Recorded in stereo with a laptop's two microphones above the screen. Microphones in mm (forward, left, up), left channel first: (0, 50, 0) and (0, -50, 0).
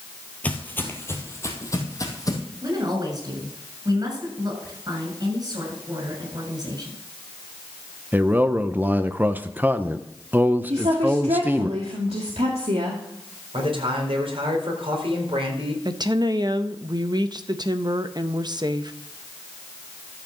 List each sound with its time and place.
0.4 s footsteps: 15° left (ahead or behind), 1.5 m; by 2.4 s 35° left (ahead or behind), 3 m
2.6 s a woman speaking: 40° right (ahead or behind), 7 m
8.1 s a man speaking: 20° right (ahead or behind), 0.9 m
10.7 s a woman speaking: 80° right, 1.9 m
13.5 s a man speaking: 65° right (ahead or behind), 4 m
15.8 s a woman speaking: 45° right (ahead or behind), 0.7 m